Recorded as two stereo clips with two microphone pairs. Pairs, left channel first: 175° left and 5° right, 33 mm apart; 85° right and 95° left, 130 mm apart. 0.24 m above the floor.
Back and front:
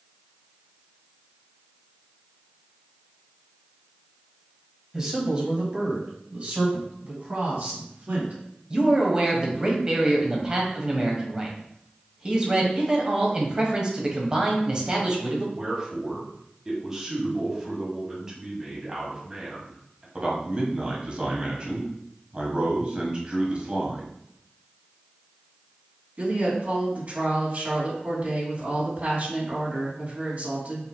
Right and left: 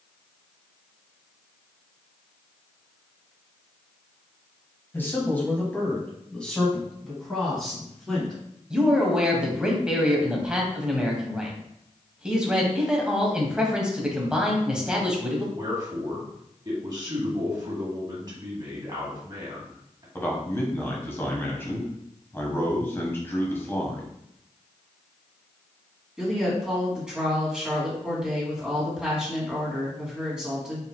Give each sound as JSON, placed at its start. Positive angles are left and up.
{"t": 4.9, "sound": "a man speaking", "azimuth_deg": -35, "distance_m": 1.2}
{"t": 8.7, "sound": "a man speaking", "azimuth_deg": 15, "distance_m": 1.1}
{"t": 15.6, "sound": "a man speaking", "azimuth_deg": 55, "distance_m": 1.8}
{"t": 20.1, "sound": "a man speaking", "azimuth_deg": -25, "distance_m": 1.2}
{"t": 26.2, "sound": "a woman speaking", "azimuth_deg": 10, "distance_m": 2.5}